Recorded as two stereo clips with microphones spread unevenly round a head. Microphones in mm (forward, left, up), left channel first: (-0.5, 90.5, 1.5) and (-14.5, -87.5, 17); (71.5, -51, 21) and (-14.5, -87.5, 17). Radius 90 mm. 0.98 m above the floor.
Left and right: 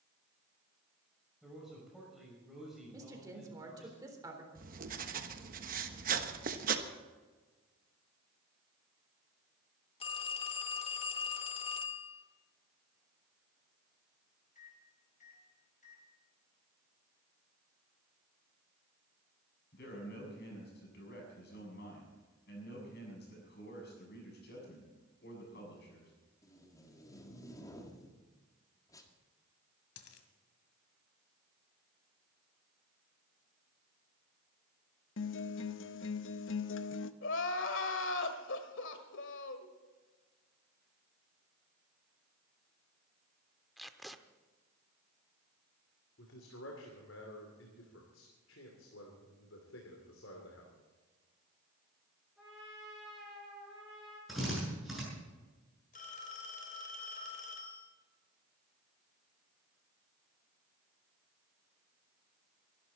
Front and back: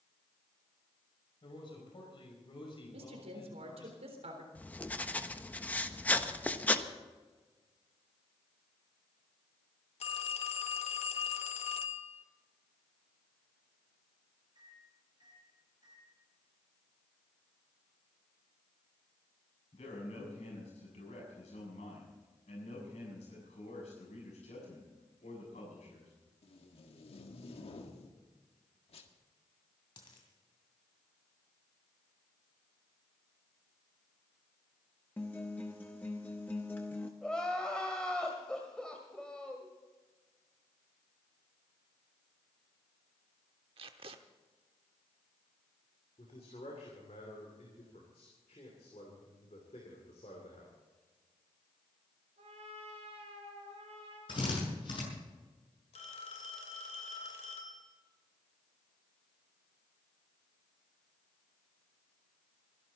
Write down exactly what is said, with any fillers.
Mister Dinsmore took this opportunity. There are no canons to direct his own mind, and no canons that coerce the reader's judgment, or the publisher's. With his direction a matter of indifference, chance led him into the thicket at the side of the house.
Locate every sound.
1.4 s a man speaking: 5° right, 6 m
2.9 s a woman speaking: 165° right, 3.5 m
4.5 s writing: 50° right, 1.3 m
10.0 s a phone ringing: 25° left, 0.9 m
14.6 s a microwave: 135° left, 5 m
19.7 s a man speaking: 50° left, 7 m
26.4 s tape being pulled: 15° left, 1.9 m
30.0 s a dropped coin: 85° left, 1.9 m
35.2 s a guitar: 105° left, 0.7 m
37.2 s crying: 105° left, 1.6 m
43.8 s tape being pulled: straight behind, 0.8 m
46.2 s a man speaking: 70° left, 3 m
52.4 s a trumpet: straight behind, 10 m
54.3 s a drill: 5° right, 8 m
55.9 s a phone ringing: 35° left, 2.5 m